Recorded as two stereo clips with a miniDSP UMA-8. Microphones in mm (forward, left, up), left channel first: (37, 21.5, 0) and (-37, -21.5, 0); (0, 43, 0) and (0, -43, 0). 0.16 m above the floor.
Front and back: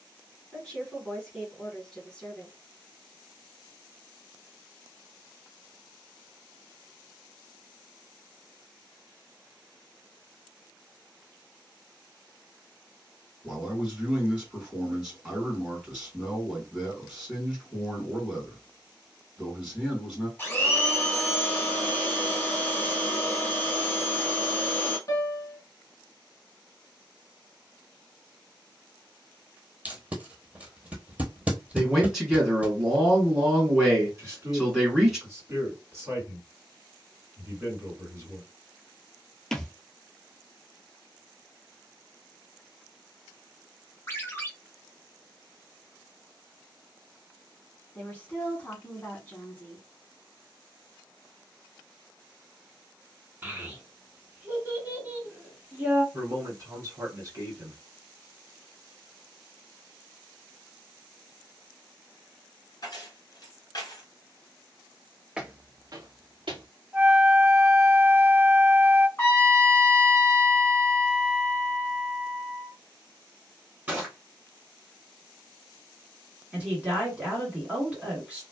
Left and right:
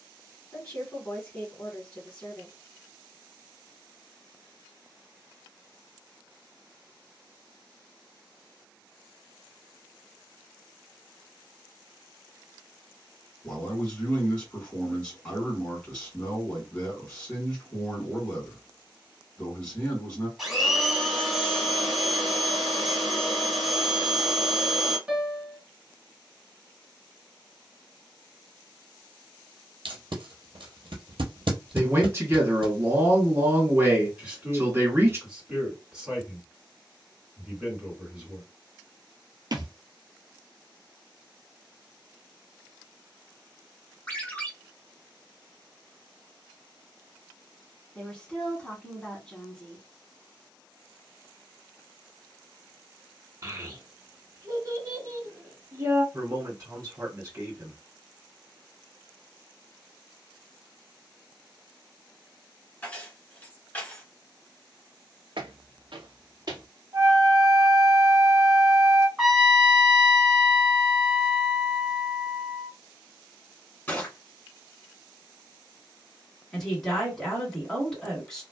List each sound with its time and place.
0.5 s a woman speaking: 105° left, 1.3 m
13.4 s a man speaking: 145° left, 1.4 m
20.4 s a blender: 10° right, 1.6 m
25.1 s a piano: 10° right, 1.0 m
29.9 s tape being pulled: 75° right, 0.9 m
31.7 s a man speaking: 65° right, 1.7 m
34.2 s a man speaking: 160° right, 1.9 m
39.5 s a thud: 55° right, 0.5 m
44.1 s a ringtone: 35° left, 1.1 m
48.0 s a woman speaking: 35° left, 1.0 m
53.4 s a child speaking: 95° right, 1.0 m
56.1 s a man speaking: 125° right, 1.5 m
62.8 s keys jangling: 25° left, 1.1 m
65.4 s footsteps: 70° right, 0.5 m; by 66.7 s 135° right, 1.1 m
66.9 s a flute: 80° right, 0.7 m
69.2 s a trumpet: 10° right, 1.5 m
73.9 s crushing: 145° left, 1.5 m
76.5 s a woman speaking: 160° left, 1.6 m